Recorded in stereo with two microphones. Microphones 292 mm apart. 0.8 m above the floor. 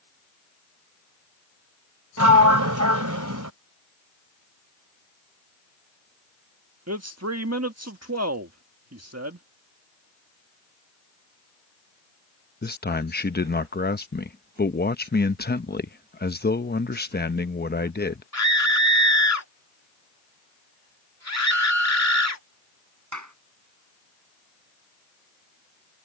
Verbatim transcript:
"It's three minutes of twelve," he said. This time she did not grasp me, but watched me intently, as though understanding what I did.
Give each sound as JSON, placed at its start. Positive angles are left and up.
{"t": 2.2, "sound": "a sliding door", "side_deg": -80}
{"t": 6.9, "sound": "a man speaking", "side_deg": -60}
{"t": 12.6, "sound": "a man speaking", "side_deg": 35}
{"t": 18.3, "sound": "a scream", "side_deg": 65}
{"t": 23.1, "sound": "a clap", "side_deg": -75}